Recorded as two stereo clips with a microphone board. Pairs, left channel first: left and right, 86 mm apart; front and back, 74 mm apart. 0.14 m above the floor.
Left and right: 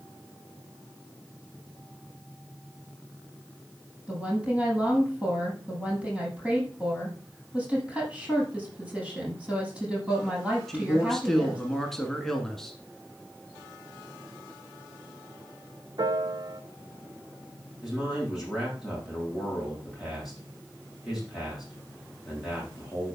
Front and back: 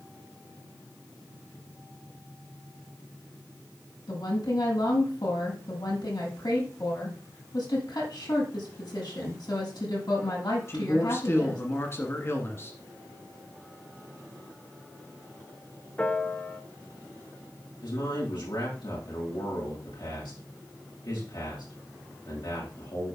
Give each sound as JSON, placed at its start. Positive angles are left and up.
{"t": 4.1, "sound": "a woman speaking", "azimuth_deg": -15, "distance_m": 6.0}
{"t": 10.7, "sound": "a man speaking", "azimuth_deg": 10, "distance_m": 1.4}
{"t": 16.0, "sound": "a piano", "azimuth_deg": -65, "distance_m": 1.0}
{"t": 17.8, "sound": "a man speaking", "azimuth_deg": -5, "distance_m": 6.0}